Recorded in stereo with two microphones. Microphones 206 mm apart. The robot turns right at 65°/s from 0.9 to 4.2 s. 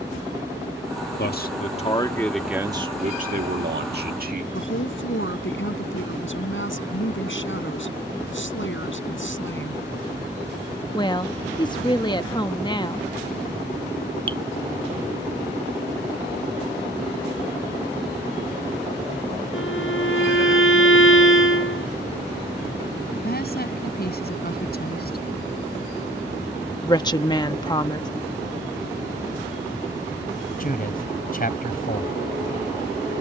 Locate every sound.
1.2 s a man speaking: 105° left; by 4.4 s 60° right
4.5 s a woman speaking: 70° left (ahead or behind)
10.9 s a woman speaking: 20° left (ahead or behind)
14.3 s dripping: 45° left (ahead or behind)
19.5 s a violin: 85° left
23.1 s a woman speaking: 50° left (ahead or behind)
26.8 s a woman speaking: 20° left (ahead or behind)
30.6 s a man speaking: 45° left (ahead or behind)